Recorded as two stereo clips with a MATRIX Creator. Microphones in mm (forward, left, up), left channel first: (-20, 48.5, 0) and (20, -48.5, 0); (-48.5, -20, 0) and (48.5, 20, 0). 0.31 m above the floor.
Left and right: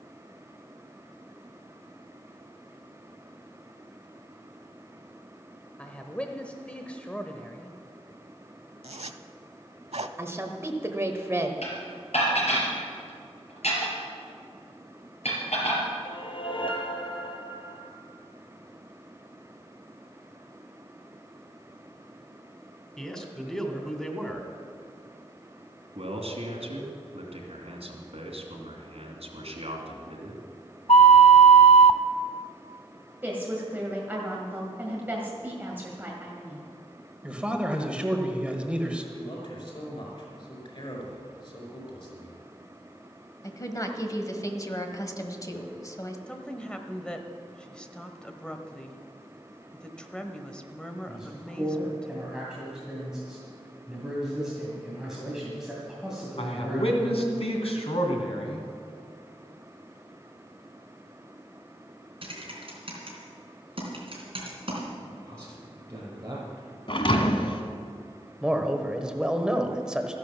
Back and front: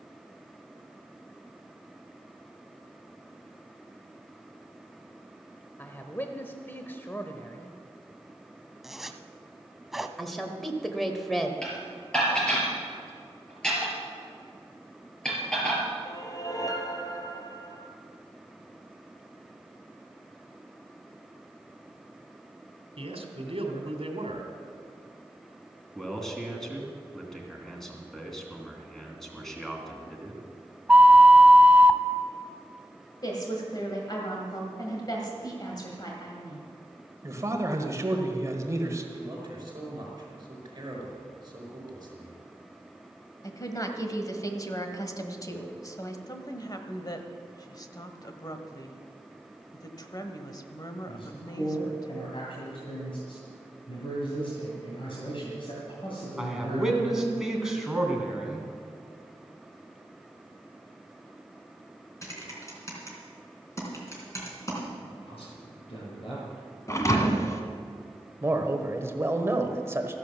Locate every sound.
5.8 s a man speaking: 170° left, 0.9 m
8.8 s a zipper: 65° right, 0.6 m
10.2 s a woman speaking: 70° right, 1.2 m
11.6 s dishes clattering: 120° left, 4.5 m
16.1 s a whoosh: 150° left, 1.2 m
23.0 s a man speaking: 30° left, 1.9 m
25.9 s a man speaking: 70° right, 2.5 m
30.9 s a flute: 100° left, 0.5 m
33.2 s a woman speaking: 135° right, 1.9 m
37.2 s a man speaking: straight ahead, 1.6 m
39.1 s a man speaking: 75° left, 5 m
43.4 s a woman speaking: 160° left, 1.5 m
46.3 s a woman speaking: 170° right, 1.2 m
51.1 s a man speaking: 150° right, 2.5 m
56.4 s a man speaking: 110° left, 3 m
62.2 s typing on a keyboard: 95° right, 3.5 m
65.0 s a man speaking: 135° right, 5.5 m
66.9 s a thud: 145° left, 1.4 m
68.4 s a man speaking: 5° left, 1.3 m